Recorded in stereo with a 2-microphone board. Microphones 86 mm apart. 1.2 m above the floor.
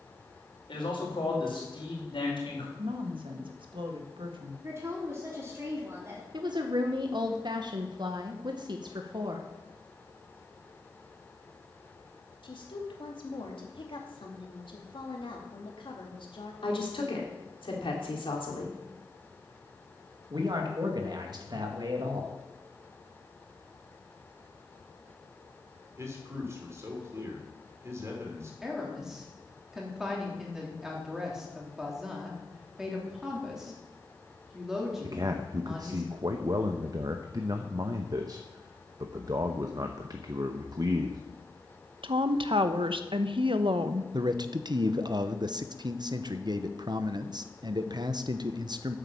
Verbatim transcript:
It is also called the steed neck inc. Nonsense, exploded, Bertram. Her tone was such a strange one that it was a roomy, old-fashioned fly with seats for four. She stooped once more to pick up something which had fallen out when the cover was jarred. I just took it, said Patsy saucily. We aren't organized that way at all. His proofs were so clear, his evidence. Aramis, confiding in the address of Bazin, made a pompous eulogium. The cat, who could see quite well in the dark, did not mind this, but the dog was not particularly pleased. Tom Towers, and he alone. The recitative of the sixteenth century gave it prominence, and it passed into instru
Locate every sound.
0.7 s a man speaking: 75° left (ahead or behind), 4.5 m
2.8 s a woman speaking: 70° right (ahead or behind), 1.8 m
4.6 s a woman speaking: 30° right (ahead or behind), 3.5 m
6.3 s a woman speaking: 60° right (ahead or behind), 1.1 m
12.4 s a woman speaking: 70° left (ahead or behind), 2.5 m
16.6 s a woman speaking: 90° left, 3 m
20.3 s a man speaking: 55° right (ahead or behind), 2.0 m
26.0 s a man speaking: 30° right (ahead or behind), 3.5 m
28.6 s a woman speaking: 5° right (ahead or behind), 3 m
35.0 s a man speaking: 45° right (ahead or behind), 0.8 m
42.0 s a woman speaking: 75° right (ahead or behind), 0.9 m
44.1 s a man speaking: 55° right (ahead or behind), 0.8 m